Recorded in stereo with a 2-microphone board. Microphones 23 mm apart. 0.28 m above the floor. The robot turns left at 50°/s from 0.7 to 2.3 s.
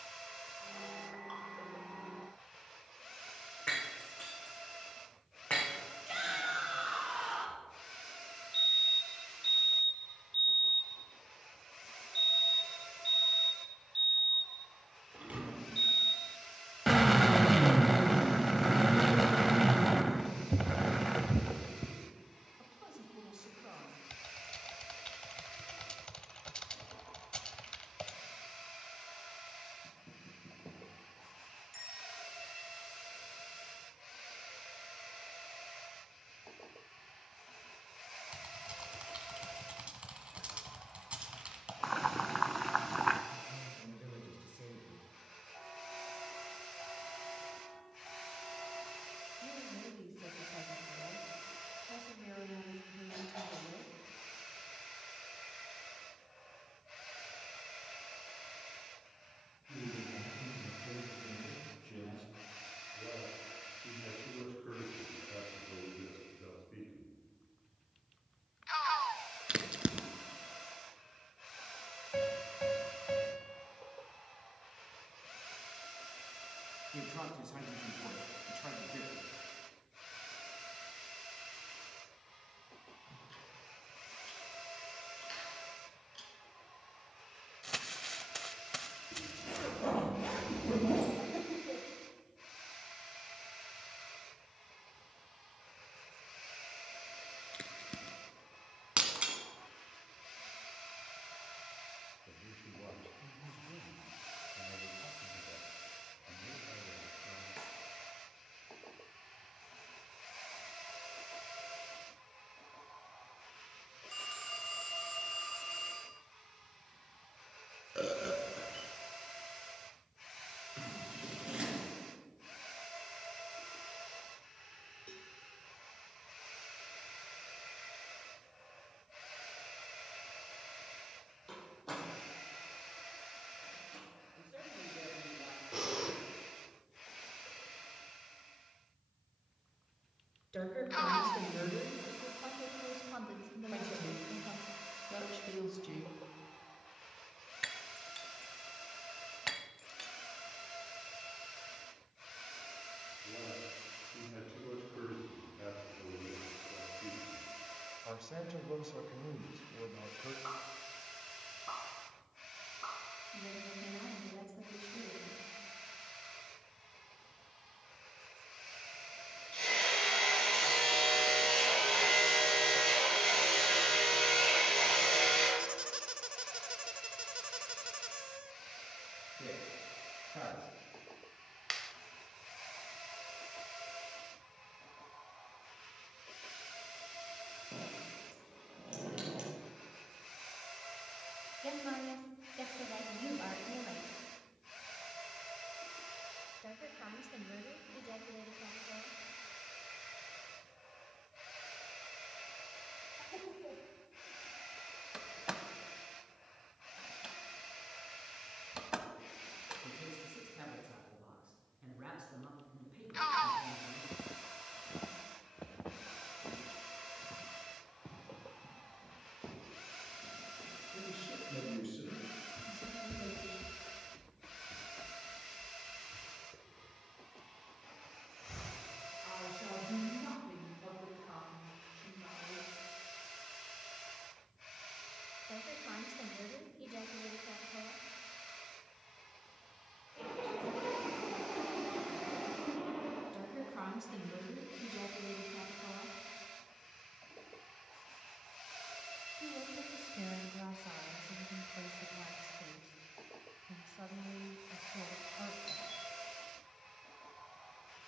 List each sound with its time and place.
1.3 s dripping: 50° right (ahead or behind), 3.5 m; by 1.4 s 55° right (ahead or behind), 3.5 m
3.7 s breaking glass: 50° left (ahead or behind), 3.5 m
6.1 s a shout: 15° right (ahead or behind), 4 m
8.5 s a fire alarm: 5° left (ahead or behind), 1.9 m
15.1 s a thud: 80° right, 3 m
16.9 s a drill: centre (ahead or behind), 0.8 m
22.6 s a woman speaking: 35° right (ahead or behind), 1.6 m
24.1 s typing on a keyboard: 40° left (ahead or behind), 0.7 m
29.8 s knocking: 65° left (ahead or behind), 2 m
31.7 s a bell: 10° left (ahead or behind), 5.5 m
38.3 s typing on a keyboard: 55° right (ahead or behind), 1.3 m
41.8 s boiling: 5° left (ahead or behind), 0.6 m
43.3 s a man speaking: 75° right (ahead or behind), 3.5 m
45.5 s a buzzer: 35° left (ahead or behind), 1.6 m
49.4 s a woman speaking: 5° right (ahead or behind), 1.5 m
53.1 s a splash: 40° left (ahead or behind), 7 m
59.7 s a man speaking: 20° left (ahead or behind), 6.5 m
62.9 s a man speaking: 15° left (ahead or behind), 5 m
69.5 s a crack: 55° right (ahead or behind), 0.5 m
72.1 s a piano: 35° left (ahead or behind), 1.6 m
76.9 s a man speaking: 30° right (ahead or behind), 1.9 m
83.1 s ticking: 5° left (ahead or behind), 3 m
85.3 s a clap: 40° left (ahead or behind), 4.5 m
87.6 s crumpling: 10° left (ahead or behind), 0.6 m
89.1 s a zipper: 75° left (ahead or behind), 3 m
91.2 s laughter: 5° left (ahead or behind), 0.9 m
97.5 s a crack: 45° left (ahead or behind), 0.6 m
99.0 s breaking glass: 50° right (ahead or behind), 1.6 m
102.3 s a man speaking: 5° right (ahead or behind), 1.3 m
107.6 s a drawer: 15° left (ahead or behind), 2.5 m
114.1 s a phone ringing: 15° left (ahead or behind), 0.6 m
118.0 s a bird: 20° right (ahead or behind), 1.2 m
120.8 s scissors: 50° right (ahead or behind), 4 m
125.1 s a cowbell: 60° left (ahead or behind), 0.9 m
131.5 s a door slam: 10° left (ahead or behind), 6.5 m
134.3 s a man speaking: 60° right (ahead or behind), 4.5 m
135.7 s breathing: 20° right (ahead or behind), 2 m
140.5 s a woman speaking: 20° left (ahead or behind), 3.5 m
142.2 s a woman speaking: 25° right (ahead or behind), 1.5 m
143.7 s a woman speaking: 10° left (ahead or behind), 1.8 m
147.6 s breaking glass: 5° left (ahead or behind), 0.5 m
153.2 s a man speaking: 30° right (ahead or behind), 5 m
158.0 s a man speaking: 20° right (ahead or behind), 1.1 m
160.4 s a pop: 25° left (ahead or behind), 3 m
163.3 s a woman speaking: 10° left (ahead or behind), 2.5 m
169.5 s hammering: 60° left (ahead or behind), 5 m
175.6 s a squeak: 55° right (ahead or behind), 0.6 m
179.4 s a man speaking: 80° right, 5 m
181.7 s a clap: 15° left (ahead or behind), 0.8 m
187.7 s dripping: 45° right (ahead or behind), 3.5 m
191.6 s a woman speaking: 15° right (ahead or behind), 1.7 m
196.6 s a woman speaking: 20° right (ahead or behind), 1.1 m
203.2 s laughter: 25° right (ahead or behind), 1.1 m
205.1 s a door slam: 30° right (ahead or behind), 0.9 m
209.8 s a man speaking: 50° right (ahead or behind), 3 m
214.1 s footsteps: 20° left (ahead or behind), 0.6 m; by 220.8 s 65° left (ahead or behind), 4.5 m
220.9 s a man speaking: centre (ahead or behind), 3 m
222.6 s running footsteps: 55° right (ahead or behind), 0.8 m; by 226.3 s 25° left (ahead or behind), 3 m
226.5 s a hiss: 15° left (ahead or behind), 1.1 m
229.2 s a woman speaking: centre (ahead or behind), 5 m
235.5 s a woman speaking: 20° right (ahead or behind), 1.3 m
240.2 s a zipper: 15° left (ahead or behind), 5.5 m
243.3 s a woman speaking: 15° right (ahead or behind), 2 m
249.4 s a woman speaking: 35° right (ahead or behind), 1.1 m
255.7 s a doorbell: 5° left (ahead or behind), 3.5 m